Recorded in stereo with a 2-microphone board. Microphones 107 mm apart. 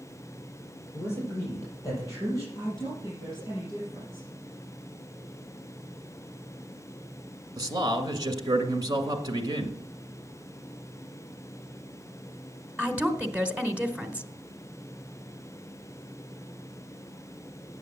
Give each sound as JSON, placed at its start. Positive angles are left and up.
{"t": 0.9, "sound": "a man speaking", "side_deg": 25, "distance_m": 5.5}
{"t": 2.5, "sound": "a woman speaking", "side_deg": 45, "distance_m": 4.5}
{"t": 7.6, "sound": "a man speaking", "side_deg": -35, "distance_m": 1.7}
{"t": 12.8, "sound": "a woman speaking", "side_deg": -15, "distance_m": 1.0}